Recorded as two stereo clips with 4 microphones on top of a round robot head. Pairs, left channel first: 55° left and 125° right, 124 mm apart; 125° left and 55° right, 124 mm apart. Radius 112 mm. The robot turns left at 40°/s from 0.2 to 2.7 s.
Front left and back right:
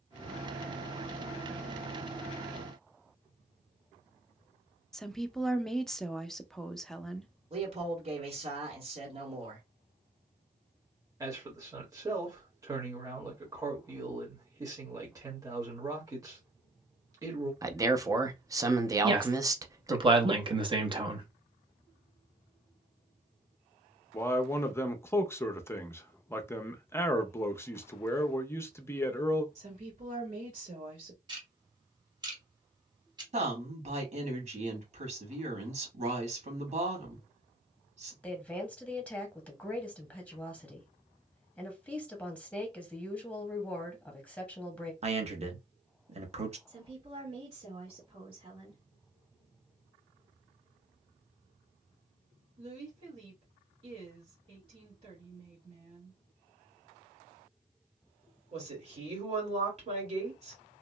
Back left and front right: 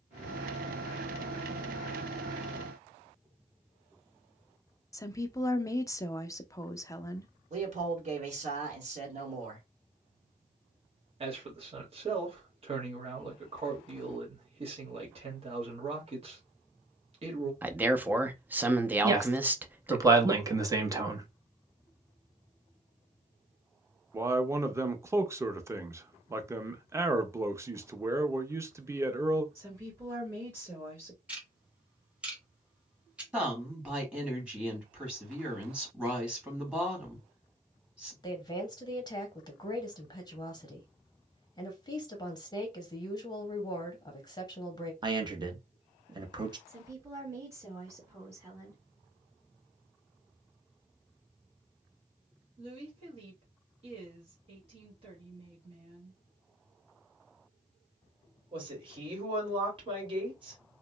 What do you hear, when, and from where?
4.9 s a woman speaking: 140° left, 0.6 m
7.5 s a man speaking: 85° right, 2 m
11.2 s a man speaking: 70° right, 1.4 m
17.6 s a man speaking: 115° right, 0.6 m
19.0 s a woman speaking: 105° right, 0.9 m
24.1 s a man speaking: 5° right, 0.7 m
29.6 s a woman speaking: 130° right, 1.6 m
31.3 s ticking: 130° right, 1.4 m
33.3 s a woman speaking: 140° right, 1.7 m
38.2 s a woman speaking: 125° left, 1.3 m
45.0 s a man speaking: 105° right, 1.0 m
46.7 s a woman speaking: 120° right, 1.7 m
52.6 s a woman speaking: 90° right, 1.7 m
58.5 s a woman speaking: 100° right, 2 m